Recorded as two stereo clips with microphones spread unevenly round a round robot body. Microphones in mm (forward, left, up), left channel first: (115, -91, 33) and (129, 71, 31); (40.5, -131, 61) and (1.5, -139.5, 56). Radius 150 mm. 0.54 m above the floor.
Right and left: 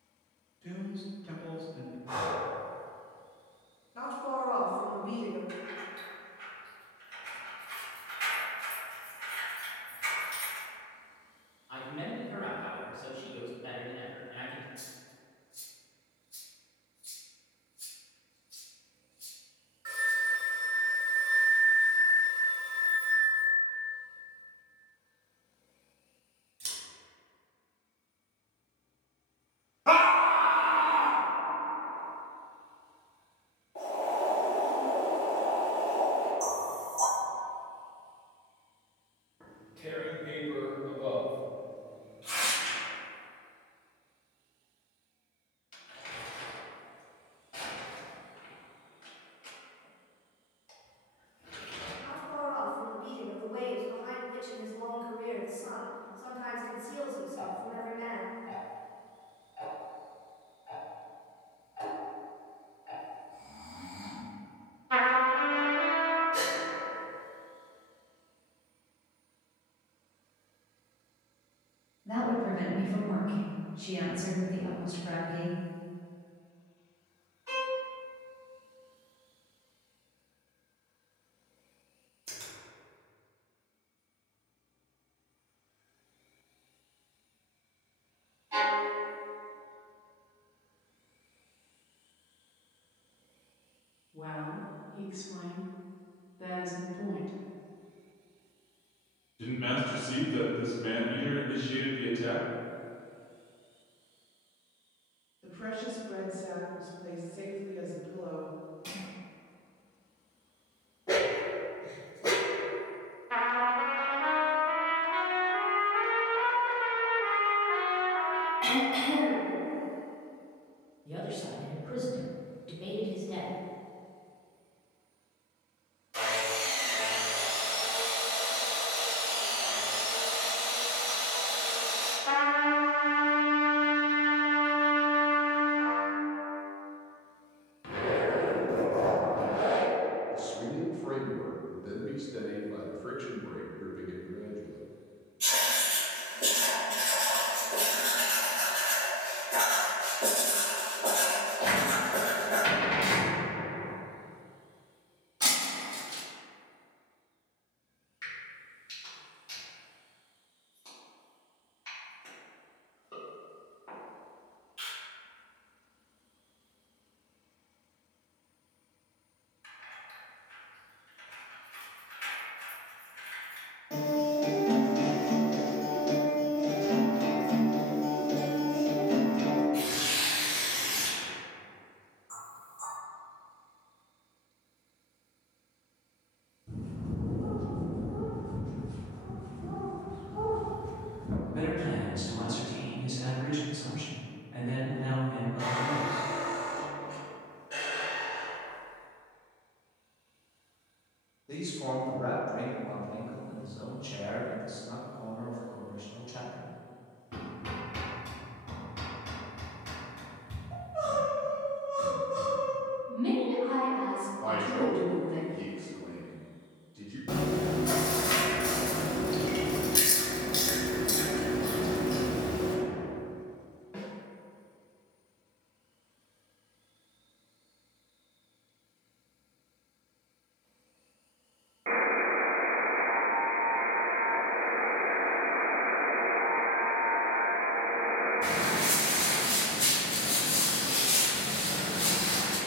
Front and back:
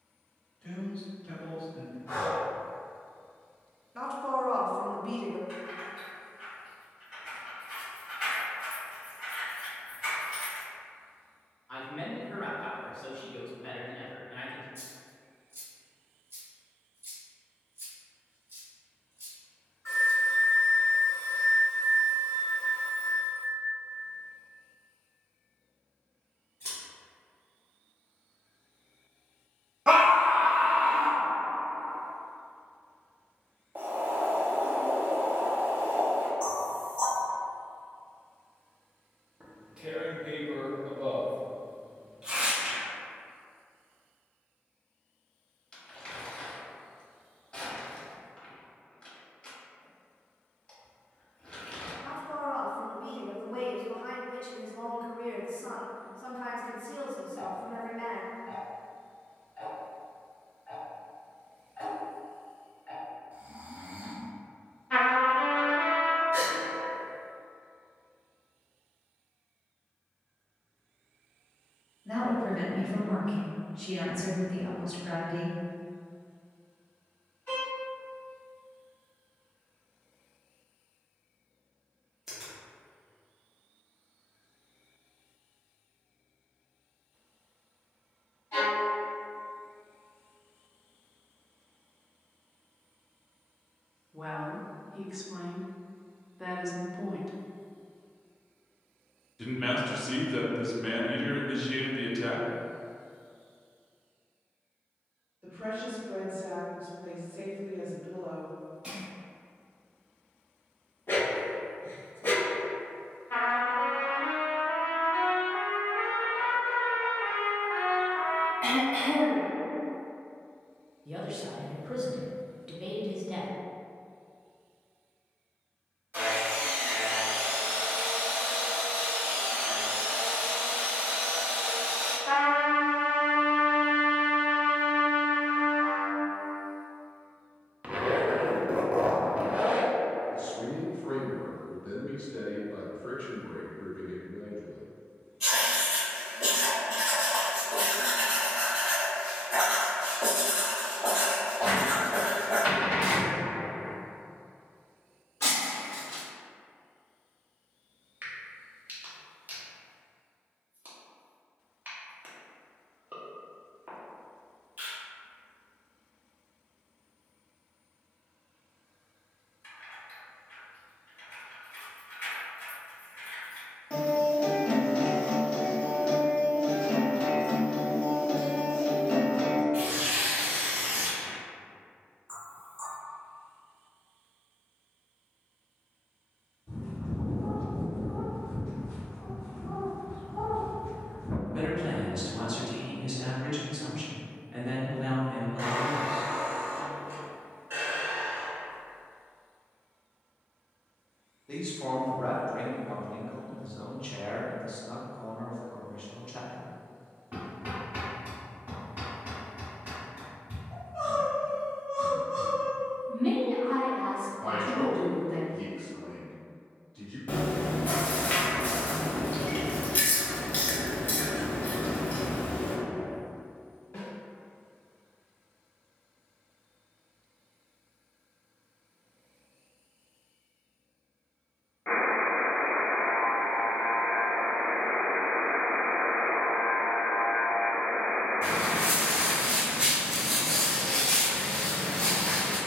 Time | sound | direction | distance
0.6 | a man speaking | 60° right | 1.4 m
2.1 | breathing | 15° left | 1.8 m
4.0 | a woman speaking | 105° right | 0.7 m
5.5 | keys jangling | 100° left | 0.7 m
11.7 | a man speaking | 50° right | 1.8 m
14.8 | a dropped coin | 160° right | 1.2 m
19.9 | a flute | 20° left | 1.7 m
26.6 | scissors | 80° left | 0.7 m
29.9 | a scream | 175° right | 0.9 m
33.8 | boiling | 130° right | 0.6 m
36.4 | knocking | 65° left | 1.2 m
39.4 | tearing paper | 165° left | 0.6 m
45.7 | crumpling | 55° right | 1.2 m
52.0 | a woman speaking | 45° right | 1.9 m
57.4 | ticking | 35° right | 1.9 m
63.3 | snoring | 120° right | 0.7 m
64.9 | a trumpet | 65° left | 1.0 m
66.3 | a gasp | 155° right | 1.2 m
72.0 | a woman speaking | 75° right | 1.0 m
77.5 | a violin | 20° left | 1.6 m
82.3 | a finger snap | 115° left | 0.5 m
88.5 | a violin | 15° left | 1.9 m
94.1 | a woman speaking | 95° right | 0.7 m
99.4 | a man speaking | 85° right | 0.8 m
105.4 | a woman speaking | 165° right | 1.4 m
108.8 | crushing | 145° left | 1.6 m
111.1 | a dog barking | 25° right | 0.7 m
113.3 | a trumpet | straight ahead | 0.6 m
118.6 | throat clearing | straight ahead | 1.6 m
121.0 | a man speaking | 175° right | 0.6 m
126.1 | sawing | 145° left | 1.0 m
132.3 | a trumpet | 20° right | 1.0 m
137.8 | a zipper | 105° right | 0.6 m
140.3 | a man speaking | straight ahead | 0.8 m
145.4 | writing | 110° left | 1.3 m
151.6 | a cupboard door | 120° left | 1.5 m
155.4 | breaking glass | 20° left | 1.3 m
158.2 | a crack | 160° right | 0.8 m
164.8 | a camera shutter | 175° left | 1.1 m
169.6 | keys jangling | 20° right | 1.5 m
173.9 | a guitar | 50° right | 1.5 m
179.7 | tearing paper | 135° left | 0.5 m
182.3 | knocking | 150° right | 1.4 m
186.7 | a bird | 20° left | 1.9 m
191.5 | a man speaking | 125° right | 1.1 m
195.6 | a squeak | 150° right | 1.2 m
201.5 | a man speaking | 45° right | 1.1 m
207.3 | hammering | 135° left | 1.0 m
210.7 | crying | 5° left | 1.5 m
213.1 | a woman speaking | 70° left | 1.1 m
214.4 | a man speaking | 70° left | 1.3 m
217.3 | chewing | 30° right | 0.5 m
223.9 | a snare drum | 15° right | 1.2 m
231.9 | a buzzer | 40° left | 0.5 m
238.4 | footsteps | 165° left | 1.0 m